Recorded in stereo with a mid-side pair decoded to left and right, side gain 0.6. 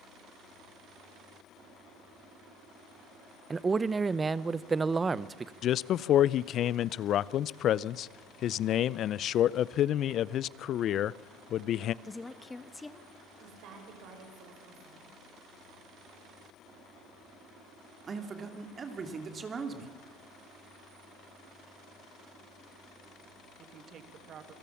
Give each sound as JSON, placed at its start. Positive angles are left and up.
{"t": 3.5, "sound": "a man speaking", "azimuth_deg": -25, "distance_m": 0.8}
{"t": 5.6, "sound": "a man speaking", "azimuth_deg": 50, "distance_m": 0.6}
{"t": 12.0, "sound": "a woman speaking", "azimuth_deg": 15, "distance_m": 1.1}
{"t": 13.4, "sound": "a woman speaking", "azimuth_deg": -65, "distance_m": 6.5}
{"t": 18.1, "sound": "a man speaking", "azimuth_deg": -35, "distance_m": 3.0}
{"t": 23.6, "sound": "a woman speaking", "azimuth_deg": -50, "distance_m": 2.5}